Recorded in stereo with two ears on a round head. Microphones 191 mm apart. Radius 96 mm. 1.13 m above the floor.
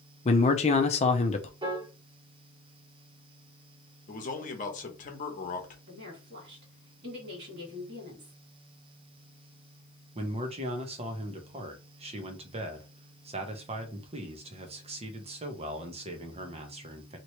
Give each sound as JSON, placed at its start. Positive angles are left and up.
{"t": 0.2, "sound": "a man speaking", "side_deg": 30, "distance_m": 0.6}
{"t": 1.6, "sound": "a piano", "side_deg": -25, "distance_m": 1.4}
{"t": 4.1, "sound": "a man speaking", "side_deg": 40, "distance_m": 1.0}
{"t": 5.9, "sound": "a woman speaking", "side_deg": -45, "distance_m": 1.9}
{"t": 10.2, "sound": "a man speaking", "side_deg": -30, "distance_m": 0.9}